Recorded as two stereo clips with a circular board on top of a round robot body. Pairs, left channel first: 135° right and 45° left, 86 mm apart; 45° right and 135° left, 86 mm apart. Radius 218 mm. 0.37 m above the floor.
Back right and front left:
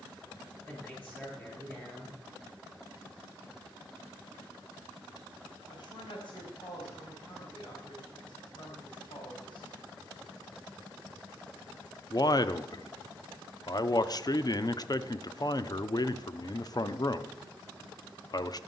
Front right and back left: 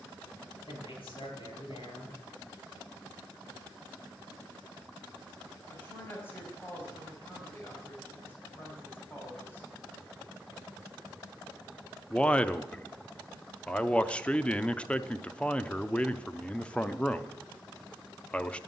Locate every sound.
0.7 s a man speaking: 60° right, 8 m
5.7 s a woman speaking: 110° right, 4.5 m
12.1 s a man speaking: 120° right, 1.0 m